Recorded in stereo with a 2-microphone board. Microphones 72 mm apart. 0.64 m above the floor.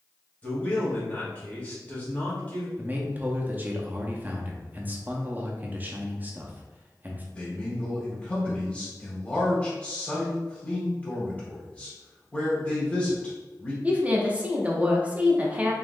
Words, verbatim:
The wheel, in that case, does not give. The maiden told her that she had already found it and spun the lock into shining stuff. And f- They mingle in companies in large, sunny, clean dormitories where they visit, read. You've never seen the works either, have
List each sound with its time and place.
0.4 s a man speaking: 20° left (ahead or behind), 1.3 m
2.8 s a man speaking: 25° right (ahead or behind), 0.7 m
7.3 s a man speaking: 15° left (ahead or behind), 1.6 m
13.8 s a woman speaking: 20° right (ahead or behind), 0.8 m